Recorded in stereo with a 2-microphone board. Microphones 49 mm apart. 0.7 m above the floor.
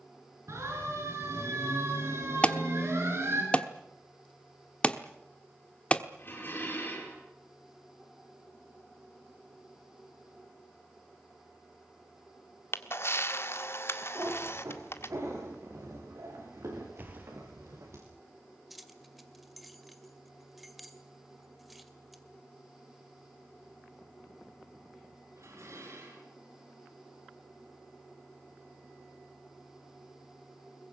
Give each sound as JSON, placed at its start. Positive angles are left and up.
{"t": 0.5, "sound": "a siren", "side_deg": -75, "distance_m": 8.0}
{"t": 2.4, "sound": "an alarm", "side_deg": 25, "distance_m": 1.1}
{"t": 6.2, "sound": "dishes clattering", "side_deg": 45, "distance_m": 8.5}
{"t": 12.7, "sound": "a camera shutter", "side_deg": 60, "distance_m": 1.6}
{"t": 14.2, "sound": "a cat meowing", "side_deg": -80, "distance_m": 7.5}
{"t": 17.0, "sound": "a gunshot", "side_deg": -40, "distance_m": 3.5}
{"t": 18.7, "sound": "keys jangling", "side_deg": 0, "distance_m": 1.9}
{"t": 25.4, "sound": "dishes clattering", "side_deg": -80, "distance_m": 8.0}